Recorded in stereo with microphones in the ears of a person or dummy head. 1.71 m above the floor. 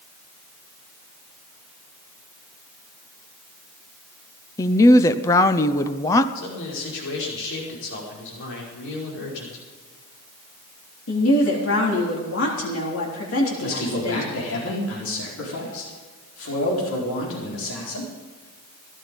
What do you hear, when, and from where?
4.6 s a woman speaking: 25° left (ahead or behind), 0.8 m
6.3 s a man speaking: 75° left (ahead or behind), 5.5 m
11.1 s a woman speaking: 75° left (ahead or behind), 3.5 m
13.6 s a man speaking: 85° left, 4 m